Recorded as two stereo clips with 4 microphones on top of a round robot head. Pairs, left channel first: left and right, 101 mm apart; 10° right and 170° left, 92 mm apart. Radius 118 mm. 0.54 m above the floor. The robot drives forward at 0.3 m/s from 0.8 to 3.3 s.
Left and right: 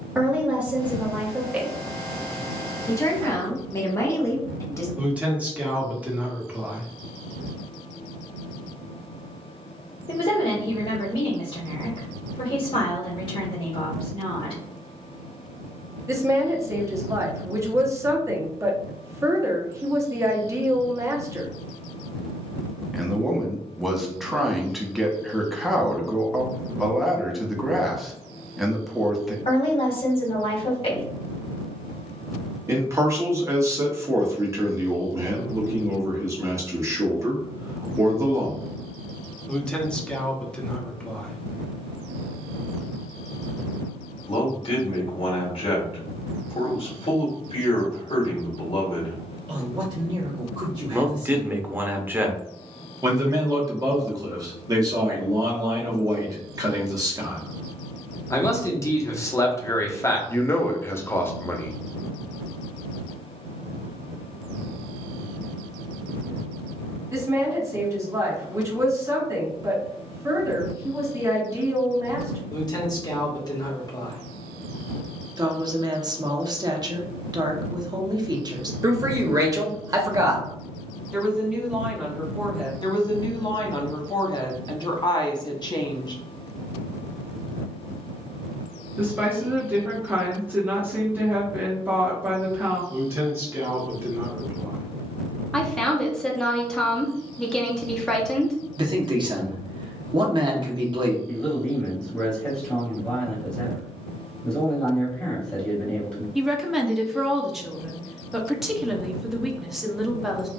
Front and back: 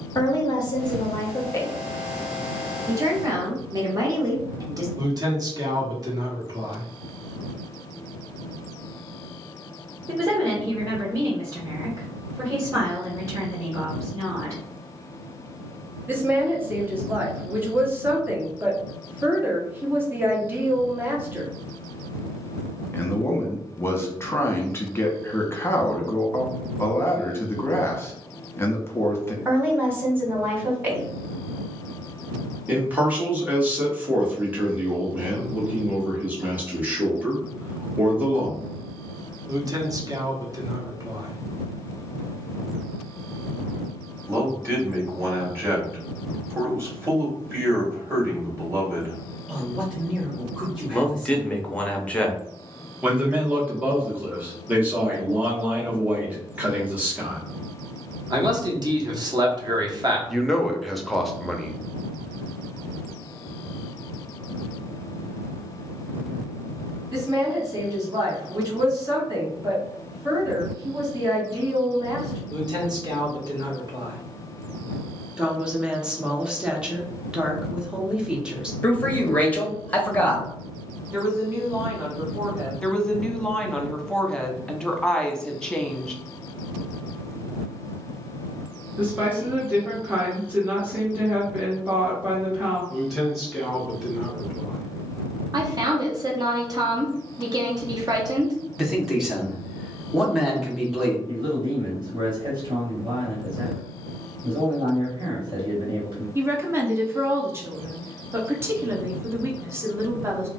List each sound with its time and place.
0.1 s a woman speaking: 15° right, 1.1 m; by 1.8 s 25° right, 0.9 m
2.9 s a woman speaking: 135° left, 1.4 m; by 4.9 s 140° left, 1.4 m
5.0 s a man speaking: 165° right, 1.4 m
10.1 s a woman speaking: 120° left, 1.6 m
16.1 s a woman speaking: 135° right, 1.0 m
22.9 s a man speaking: 5° right, 1.0 m
29.4 s a woman speaking: 105° left, 2.0 m
32.7 s a man speaking: 130° right, 1.4 m
39.5 s a man speaking: 165° left, 1.0 m
44.3 s a man speaking: 110° left, 1.7 m
49.5 s a man speaking: 110° right, 1.2 m
50.9 s a man speaking: 65° right, 0.7 m
53.0 s a man speaking: 125° right, 1.2 m
58.3 s a man speaking: 145° left, 1.1 m
60.3 s a man speaking: 80° left, 0.7 m
67.1 s a woman speaking: 150° right, 1.7 m
72.5 s a man speaking: 135° left, 1.7 m
75.4 s a woman speaking: 115° right, 0.9 m
78.8 s a man speaking: 70° right, 1.0 m
81.1 s a woman speaking: 165° right, 1.3 m
82.8 s a woman speaking: 70° left, 1.0 m
89.0 s a woman speaking: 145° right, 1.2 m
92.9 s a man speaking: 110° right, 1.2 m
95.5 s a woman speaking: 170° left, 0.9 m
98.8 s a man speaking: 110° right, 1.0 m
101.3 s a man speaking: 165° left, 1.9 m
106.3 s a woman speaking: 175° right, 0.8 m